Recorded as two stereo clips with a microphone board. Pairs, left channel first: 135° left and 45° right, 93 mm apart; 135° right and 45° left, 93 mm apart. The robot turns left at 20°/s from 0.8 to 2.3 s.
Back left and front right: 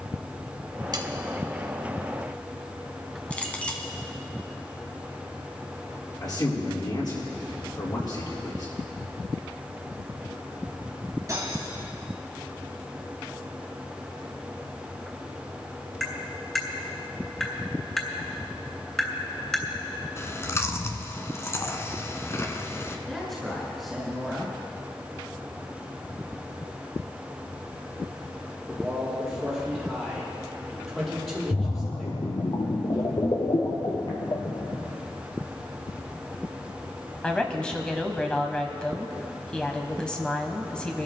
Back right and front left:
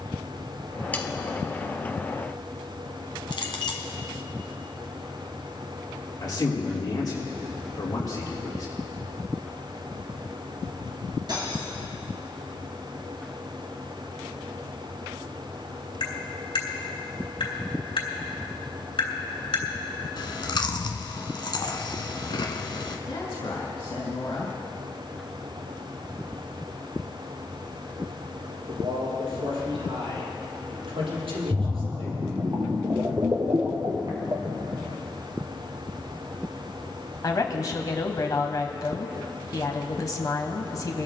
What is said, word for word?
I see we know the answer. For one seat, please. That's right, Senora. The wall was four feet high, twenty-two miles away. I reckon she'll get over it all right, though, he added with a smile as he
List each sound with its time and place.
0.9 s sawing: 70° right, 1.1 m
3.3 s a clink: 150° right, 1.3 m
6.2 s a man speaking: 175° left, 5 m
11.3 s cutlery clinking: 10° left, 3 m
16.0 s tapping: 140° right, 3 m
20.2 s chewing: 165° right, 1.0 m
23.1 s a woman speaking: 140° right, 3 m
28.7 s a man speaking: 45° left, 6 m
31.5 s a splash: 95° left, 1.7 m
37.2 s a woman speaking: 150° right, 1.2 m